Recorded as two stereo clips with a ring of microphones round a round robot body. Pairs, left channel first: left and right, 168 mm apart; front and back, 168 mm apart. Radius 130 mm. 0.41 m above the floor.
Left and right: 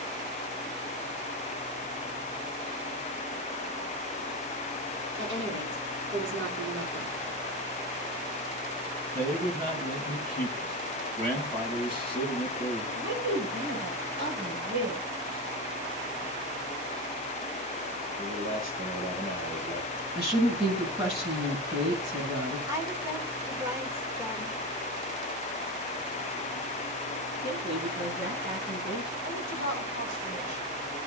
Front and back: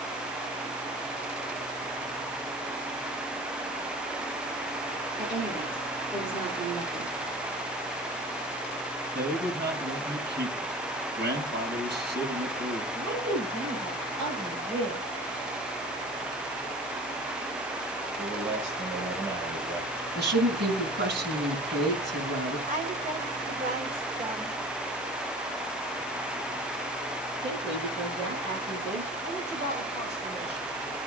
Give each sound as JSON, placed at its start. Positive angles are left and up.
{"t": 5.2, "sound": "a woman speaking", "azimuth_deg": -110, "distance_m": 4.5}
{"t": 9.1, "sound": "a man speaking", "azimuth_deg": -155, "distance_m": 3.0}
{"t": 12.9, "sound": "a woman speaking", "azimuth_deg": -115, "distance_m": 7.0}
{"t": 18.2, "sound": "a man speaking", "azimuth_deg": -140, "distance_m": 8.0}
{"t": 20.1, "sound": "a woman speaking", "azimuth_deg": -150, "distance_m": 3.5}
{"t": 22.7, "sound": "a woman speaking", "azimuth_deg": -160, "distance_m": 2.0}
{"t": 27.4, "sound": "a woman speaking", "azimuth_deg": -155, "distance_m": 3.5}
{"t": 29.2, "sound": "a woman speaking", "azimuth_deg": -125, "distance_m": 3.5}